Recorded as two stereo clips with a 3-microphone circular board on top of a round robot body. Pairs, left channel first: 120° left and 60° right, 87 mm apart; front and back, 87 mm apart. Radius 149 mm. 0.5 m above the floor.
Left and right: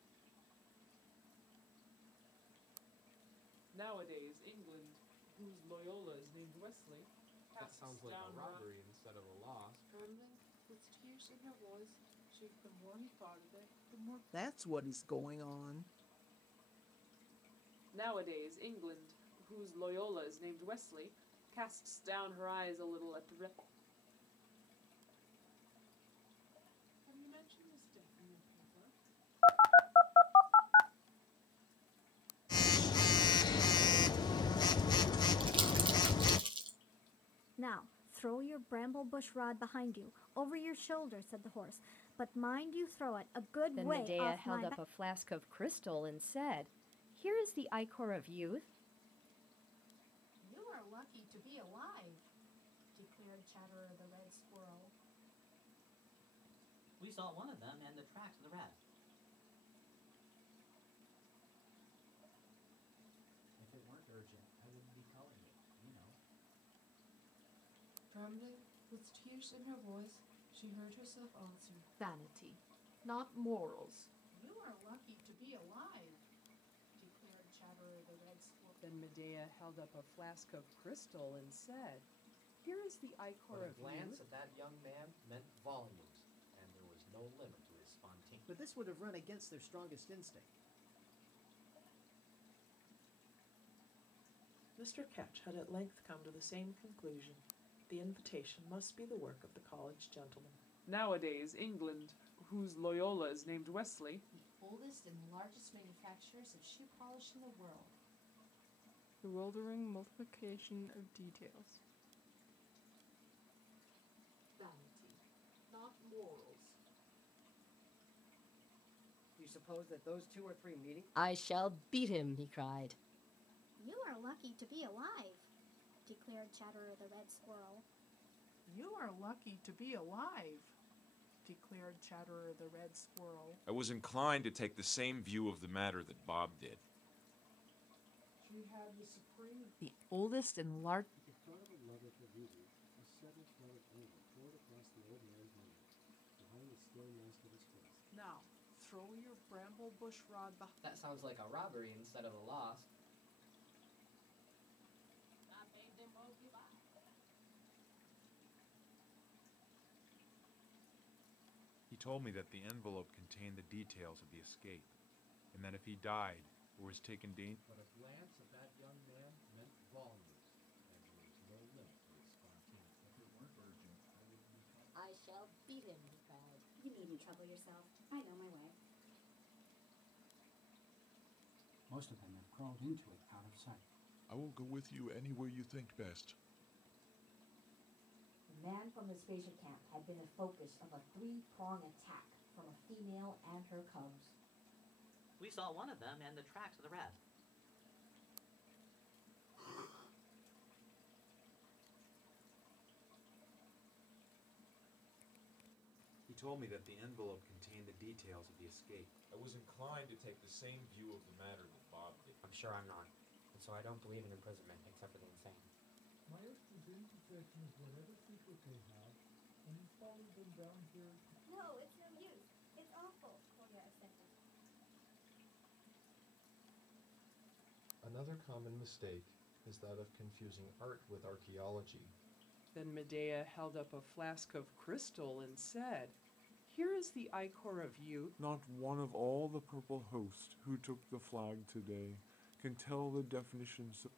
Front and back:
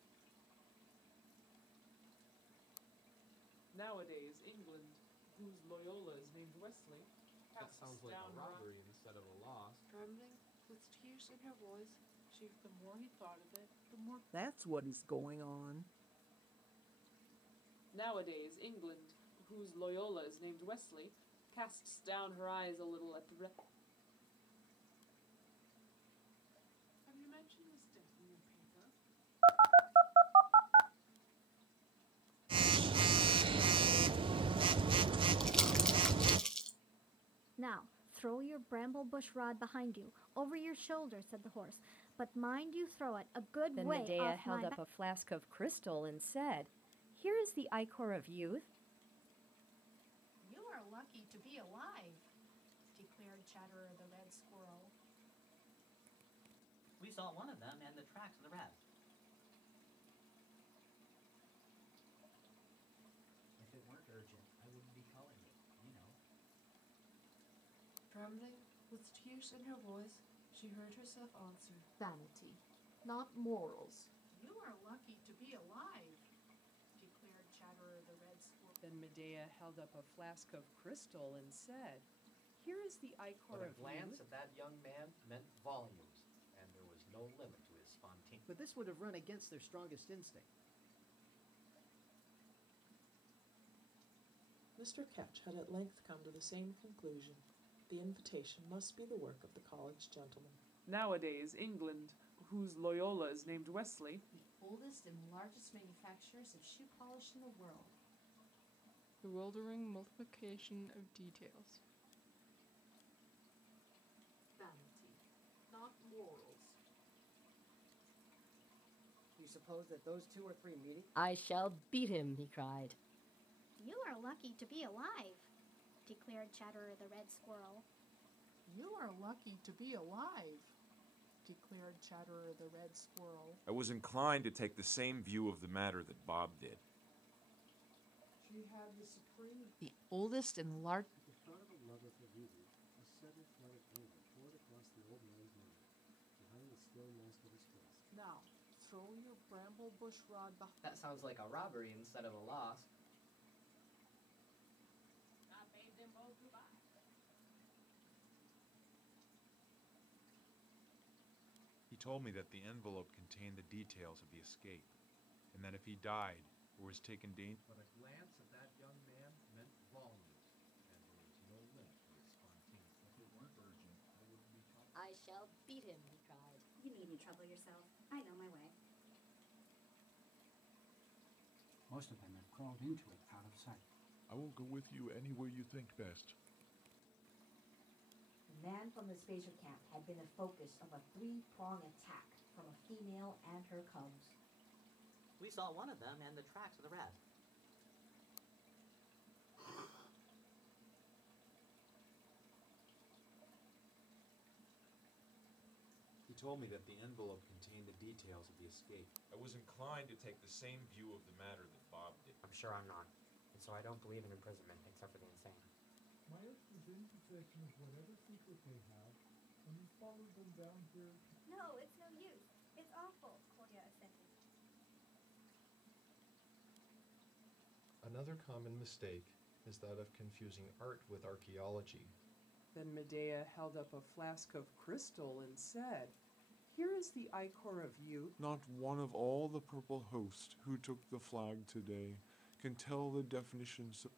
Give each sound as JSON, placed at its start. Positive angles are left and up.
{"t": 3.7, "sound": "a woman speaking", "azimuth_deg": -35, "distance_m": 1.6}
{"t": 7.6, "sound": "a man speaking", "azimuth_deg": -30, "distance_m": 2.0}
{"t": 9.9, "sound": "a woman speaking", "azimuth_deg": -80, "distance_m": 2.5}
{"t": 12.6, "sound": "a woman speaking", "azimuth_deg": -110, "distance_m": 2.0}
{"t": 14.3, "sound": "a woman speaking", "azimuth_deg": -155, "distance_m": 0.7}
{"t": 17.9, "sound": "a woman speaking", "azimuth_deg": -20, "distance_m": 1.7}
{"t": 23.6, "sound": "a pop", "azimuth_deg": -75, "distance_m": 1.9}
{"t": 27.1, "sound": "a woman speaking", "azimuth_deg": -65, "distance_m": 7.0}
{"t": 29.4, "sound": "a phone buzzing", "azimuth_deg": 160, "distance_m": 0.5}
{"t": 35.4, "sound": "crumpling", "azimuth_deg": -85, "distance_m": 1.4}
{"t": 37.6, "sound": "a woman speaking", "azimuth_deg": 135, "distance_m": 0.6}
{"t": 43.8, "sound": "a woman speaking", "azimuth_deg": -120, "distance_m": 0.7}
{"t": 50.4, "sound": "a woman speaking", "azimuth_deg": -90, "distance_m": 3.0}
{"t": 57.0, "sound": "a man speaking", "azimuth_deg": -65, "distance_m": 4.0}
{"t": 63.6, "sound": "a man speaking", "azimuth_deg": -60, "distance_m": 7.0}
{"t": 68.1, "sound": "a woman speaking", "azimuth_deg": -65, "distance_m": 5.0}
{"t": 72.0, "sound": "a woman speaking", "azimuth_deg": 10, "distance_m": 1.3}
{"t": 74.3, "sound": "a woman speaking", "azimuth_deg": -70, "distance_m": 6.0}
{"t": 78.8, "sound": "a woman speaking", "azimuth_deg": 90, "distance_m": 1.2}
{"t": 83.5, "sound": "a man speaking", "azimuth_deg": -75, "distance_m": 3.5}
{"t": 88.5, "sound": "a man speaking", "azimuth_deg": -110, "distance_m": 1.0}
{"t": 94.8, "sound": "a woman speaking", "azimuth_deg": -175, "distance_m": 2.0}
{"t": 100.9, "sound": "a woman speaking", "azimuth_deg": 145, "distance_m": 1.3}
{"t": 104.3, "sound": "a woman speaking", "azimuth_deg": -60, "distance_m": 4.0}
{"t": 109.2, "sound": "a woman speaking", "azimuth_deg": 75, "distance_m": 0.8}
{"t": 114.6, "sound": "a woman speaking", "azimuth_deg": -60, "distance_m": 7.0}
{"t": 119.4, "sound": "a man speaking", "azimuth_deg": -170, "distance_m": 1.5}
{"t": 121.2, "sound": "a woman speaking", "azimuth_deg": 45, "distance_m": 0.7}
{"t": 123.8, "sound": "a woman speaking", "azimuth_deg": -75, "distance_m": 1.4}
{"t": 128.7, "sound": "a woman speaking", "azimuth_deg": 165, "distance_m": 1.0}
{"t": 133.7, "sound": "a man speaking", "azimuth_deg": -145, "distance_m": 0.8}
{"t": 138.4, "sound": "a woman speaking", "azimuth_deg": -45, "distance_m": 2.5}
{"t": 139.8, "sound": "a woman speaking", "azimuth_deg": 75, "distance_m": 0.7}
{"t": 141.2, "sound": "a man speaking", "azimuth_deg": -50, "distance_m": 7.5}
{"t": 148.1, "sound": "a woman speaking", "azimuth_deg": -155, "distance_m": 1.7}
{"t": 150.8, "sound": "a man speaking", "azimuth_deg": -55, "distance_m": 3.5}
{"t": 155.5, "sound": "a woman speaking", "azimuth_deg": -50, "distance_m": 6.0}
{"t": 161.9, "sound": "a man speaking", "azimuth_deg": 65, "distance_m": 0.8}
{"t": 167.7, "sound": "a man speaking", "azimuth_deg": -45, "distance_m": 7.0}
{"t": 173.0, "sound": "a man speaking", "azimuth_deg": -45, "distance_m": 7.0}
{"t": 174.9, "sound": "a woman speaking", "azimuth_deg": -85, "distance_m": 1.9}
{"t": 176.8, "sound": "a woman speaking", "azimuth_deg": -60, "distance_m": 8.0}
{"t": 181.9, "sound": "a man speaking", "azimuth_deg": -50, "distance_m": 6.0}
{"t": 184.3, "sound": "a man speaking", "azimuth_deg": 40, "distance_m": 0.7}
{"t": 188.5, "sound": "a woman speaking", "azimuth_deg": -65, "distance_m": 4.5}
{"t": 195.4, "sound": "a man speaking", "azimuth_deg": -140, "distance_m": 2.0}
{"t": 199.6, "sound": "a cough", "azimuth_deg": -40, "distance_m": 4.5}
{"t": 206.3, "sound": "a man speaking", "azimuth_deg": -10, "distance_m": 1.8}
{"t": 209.3, "sound": "a man speaking", "azimuth_deg": -80, "distance_m": 3.5}
{"t": 212.4, "sound": "a man speaking", "azimuth_deg": -50, "distance_m": 2.5}
{"t": 216.3, "sound": "a man speaking", "azimuth_deg": -35, "distance_m": 4.0}
{"t": 221.5, "sound": "a woman speaking", "azimuth_deg": -75, "distance_m": 4.0}
{"t": 228.0, "sound": "a man speaking", "azimuth_deg": -90, "distance_m": 3.0}
{"t": 232.8, "sound": "a woman speaking", "azimuth_deg": 40, "distance_m": 1.5}
{"t": 238.4, "sound": "a man speaking", "azimuth_deg": -85, "distance_m": 0.8}